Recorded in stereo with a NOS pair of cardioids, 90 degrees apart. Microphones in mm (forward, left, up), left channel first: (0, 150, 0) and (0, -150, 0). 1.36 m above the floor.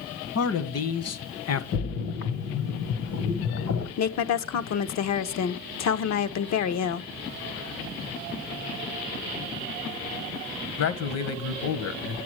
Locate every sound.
0.3 s a man speaking: 55° left, 1.3 m
1.7 s a splash: 60° left, 1.2 m
4.0 s a woman speaking: 60° left, 0.9 m
10.8 s a man speaking: 65° left, 1.4 m